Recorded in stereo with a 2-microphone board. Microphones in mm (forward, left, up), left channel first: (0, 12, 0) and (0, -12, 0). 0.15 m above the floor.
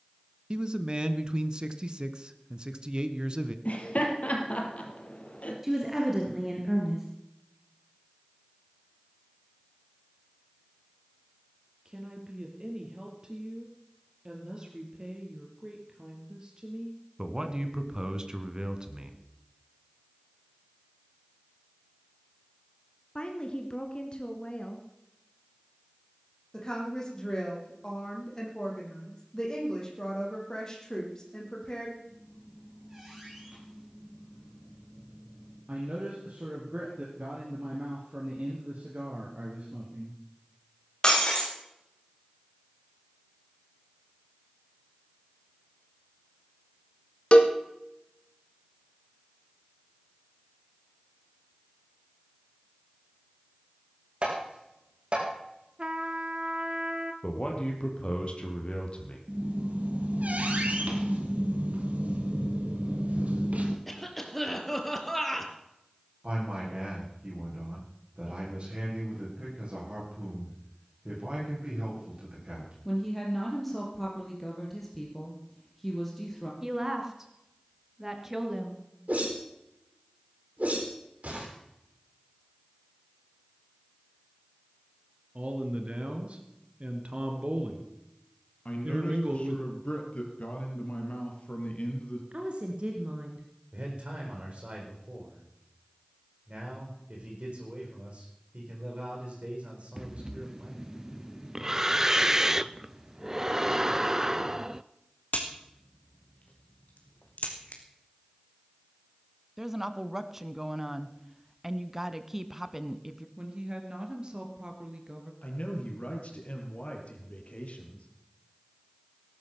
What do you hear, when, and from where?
0.5 s a man speaking: 35° right (ahead or behind), 1.3 m
3.6 s laughter: 70° left (ahead or behind), 4 m
5.6 s a woman speaking: 10° right (ahead or behind), 2.5 m
11.8 s a woman speaking: 30° right (ahead or behind), 4 m
17.2 s a man speaking: 30° right (ahead or behind), 1.8 m
23.1 s a woman speaking: 35° left (ahead or behind), 1.5 m
26.5 s a woman speaking: 25° left (ahead or behind), 6.5 m
32.0 s a squeak: 15° right (ahead or behind), 9.5 m
35.7 s a man speaking: 60° right (ahead or behind), 4 m
41.0 s breaking glass: 30° left (ahead or behind), 6 m
47.3 s a cowbell: 50° left (ahead or behind), 1.9 m
54.2 s tapping: 50° right (ahead or behind), 5.5 m
55.8 s a trumpet: 35° right (ahead or behind), 1.3 m
57.2 s a man speaking: 50° left (ahead or behind), 4 m
59.3 s a squeak: 75° right (ahead or behind), 3 m
63.9 s a cough: 5° left (ahead or behind), 3 m
66.2 s a man speaking: 40° right (ahead or behind), 8 m
72.8 s a woman speaking: 5° left (ahead or behind), 3.5 m
76.6 s a woman speaking: 15° right (ahead or behind), 3 m
79.1 s a whoosh: 80° right, 6 m
85.3 s a man speaking: 55° right (ahead or behind), 2.5 m
88.7 s a man speaking: 60° left (ahead or behind), 3.5 m
92.3 s a woman speaking: 45° right (ahead or behind), 1.9 m
93.7 s a man speaking: 50° right (ahead or behind), 8 m
100.0 s breathing: 15° right (ahead or behind), 0.6 m
105.3 s a crack: 80° left, 3 m
109.6 s a woman speaking: 10° right (ahead or behind), 1.1 m
113.4 s a woman speaking: 40° right (ahead or behind), 3 m
115.4 s a man speaking: 60° left (ahead or behind), 3.5 m